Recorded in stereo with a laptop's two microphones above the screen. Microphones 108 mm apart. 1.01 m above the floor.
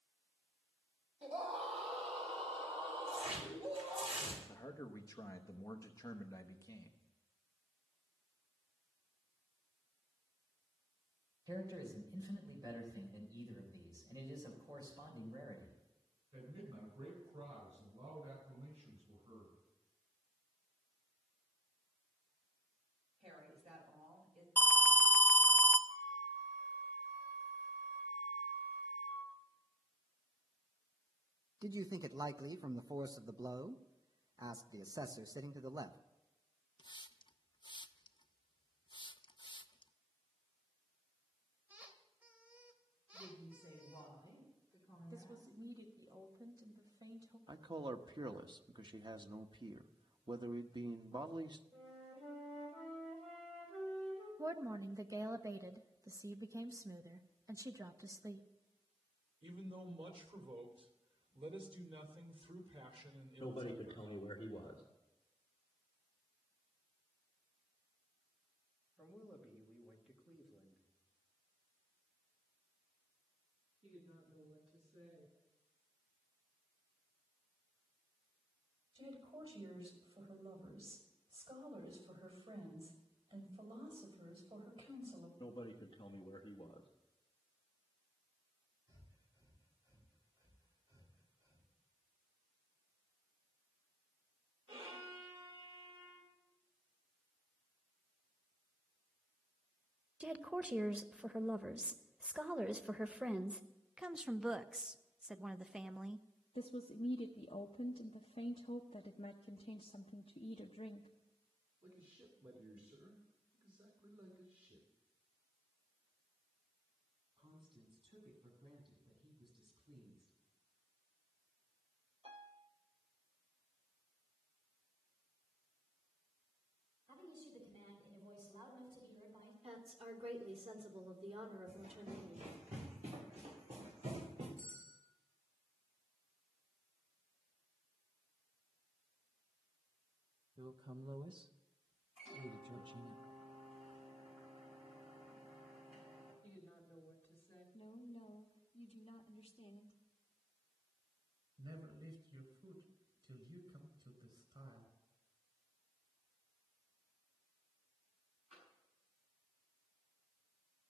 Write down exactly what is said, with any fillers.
The harder we tried, the more determined I became. Character is an infinitely better thing than either of these, and it is of corresponding rarity. At midnight, great cries and loud acclamations were heard. Harry, is that all? It Did you think it likely from the force of the blow? Asked the assessor sitting to the left. Did you say why? This was immediately opened in the faint hope. I call her peerless because she has no peer, whether it be in bodily... Toward morning the gale abated, the sea became smoother, and she dropped asleep. Even though much provoked, let us do nothing through passion and ill temper. Nobody could tell me where he was. From Willoughby we went to Cleveland. He did not know what to say. She had courtiers for her lovers, scholars for her friends, and philosophers for her counselor. Nobody could tell me where he was. She had courtiers for her lovers, scholars for her friends. Comes from books, said one of the family. This was immediately opened in the faint hope that it might contain something to eat or drink. Like a ship, my dear sir. Exactly like a ship. Constance took it for granted that he was displeased. Having issued the command in a voice loud enough to be heard by pets are greatly sensible of the honor of maternity. You will come, Lois? Lady Georgina. He did not know what to say. No, no, you do not understand. Never lift your foot till you come to the stile.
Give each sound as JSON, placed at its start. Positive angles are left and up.
{"t": 1.2, "sound": "a scream", "side_deg": -80, "distance_m": 2.5}
{"t": 3.1, "sound": "tearing paper", "side_deg": -75, "distance_m": 4.0}
{"t": 4.5, "sound": "a man speaking", "side_deg": 30, "distance_m": 1.0}
{"t": 11.5, "sound": "a man speaking", "side_deg": -35, "distance_m": 3.5}
{"t": 16.3, "sound": "a man speaking", "side_deg": -65, "distance_m": 9.5}
{"t": 23.2, "sound": "a woman speaking", "side_deg": -85, "distance_m": 5.5}
{"t": 24.6, "sound": "an alarm", "side_deg": 15, "distance_m": 0.5}
{"t": 25.9, "sound": "a flute", "side_deg": -80, "distance_m": 4.5}
{"t": 31.6, "sound": "a man speaking", "side_deg": -35, "distance_m": 0.6}
{"t": 36.8, "sound": "a hiss", "side_deg": 45, "distance_m": 0.6}
{"t": 41.7, "sound": "a squeak", "side_deg": -15, "distance_m": 1.1}
{"t": 43.1, "sound": "a woman speaking", "side_deg": -20, "distance_m": 3.5}
{"t": 45.1, "sound": "a woman speaking", "side_deg": -35, "distance_m": 1.3}
{"t": 47.5, "sound": "a man speaking", "side_deg": -45, "distance_m": 0.9}
{"t": 51.7, "sound": "a flute", "side_deg": -80, "distance_m": 5.0}
{"t": 54.4, "sound": "a woman speaking", "side_deg": -30, "distance_m": 0.8}
{"t": 59.4, "sound": "a man speaking", "side_deg": -55, "distance_m": 2.5}
{"t": 63.4, "sound": "a man speaking", "side_deg": 35, "distance_m": 2.0}
{"t": 69.0, "sound": "a man speaking", "side_deg": -5, "distance_m": 1.8}
{"t": 73.8, "sound": "a woman speaking", "side_deg": -80, "distance_m": 9.5}
{"t": 79.0, "sound": "a woman speaking", "side_deg": -60, "distance_m": 5.5}
{"t": 85.4, "sound": "a man speaking", "side_deg": 45, "distance_m": 1.0}
{"t": 88.9, "sound": "breathing", "side_deg": -30, "distance_m": 2.5}
{"t": 94.7, "sound": "a violin", "side_deg": -55, "distance_m": 4.0}
{"t": 100.2, "sound": "a woman speaking", "side_deg": -10, "distance_m": 0.9}
{"t": 104.0, "sound": "a woman speaking", "side_deg": -10, "distance_m": 0.5}
{"t": 106.5, "sound": "a woman speaking", "side_deg": 65, "distance_m": 0.7}
{"t": 111.8, "sound": "a man speaking", "side_deg": -55, "distance_m": 2.5}
{"t": 117.4, "sound": "a woman speaking", "side_deg": -50, "distance_m": 9.0}
{"t": 122.2, "sound": "a piano", "side_deg": -55, "distance_m": 0.8}
{"t": 127.1, "sound": "a woman speaking", "side_deg": -50, "distance_m": 5.0}
{"t": 129.6, "sound": "a woman speaking", "side_deg": -65, "distance_m": 3.5}
{"t": 131.7, "sound": "running footsteps", "side_deg": -80, "distance_m": 9.0}
{"t": 134.6, "sound": "a bell", "side_deg": -85, "distance_m": 8.0}
{"t": 140.6, "sound": "a woman speaking", "side_deg": -50, "distance_m": 0.7}
{"t": 142.2, "sound": "a microwave", "side_deg": -80, "distance_m": 7.0}
{"t": 146.4, "sound": "a woman speaking", "side_deg": 20, "distance_m": 2.5}
{"t": 147.7, "sound": "a woman speaking", "side_deg": 65, "distance_m": 1.3}
{"t": 151.6, "sound": "a man speaking", "side_deg": -45, "distance_m": 4.0}
{"t": 158.5, "sound": "tapping", "side_deg": -85, "distance_m": 5.5}